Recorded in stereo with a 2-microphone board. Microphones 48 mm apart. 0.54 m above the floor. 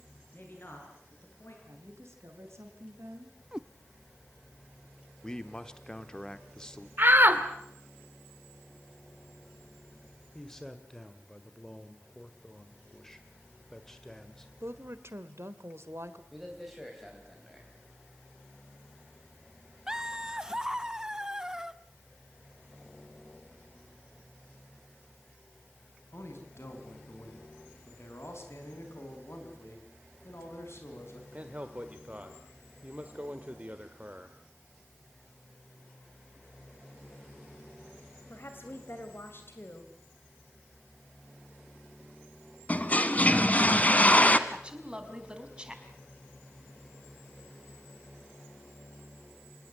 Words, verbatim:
Maybe not. But the point, have you discovered something, Ben? We must counteract the solution. Ah! He sat down by the blown hawthorn bush that stands. Though the return of Duncan was likely. You're the Fisher, shouted Thunder. Ponies don't like the wind, but they were all standing in the cold wonderfully in all their swords. Can't help what you thought. You must go into the other car. Perhaps we'd better wash too. Such a lovely little check.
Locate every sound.
0.3 s a man speaking: 45° left (ahead or behind), 8.5 m; by 1.6 s 60° left (ahead or behind), 8.5 m
1.7 s a woman speaking: 70° right (ahead or behind), 4.5 m
3.5 s a cat meowing: 20° right (ahead or behind), 0.5 m
5.2 s a man speaking: 15° left (ahead or behind), 1.0 m
7.0 s a shout: 45° right (ahead or behind), 2 m
10.3 s a man speaking: 10° left (ahead or behind), 1.9 m
14.6 s a woman speaking: 65° right (ahead or behind), 1.8 m
16.3 s a man speaking: centre (ahead or behind), 4 m
19.9 s laughter: 15° right (ahead or behind), 1.0 m
26.1 s a man speaking: 65° left (ahead or behind), 5.5 m
31.3 s a man speaking: 30° right (ahead or behind), 1.5 m
38.3 s a woman speaking: 55° left (ahead or behind), 3 m
42.7 s a toilet flushing: 30° left (ahead or behind), 1.2 m
44.5 s a woman speaking: 20° right (ahead or behind), 4.5 m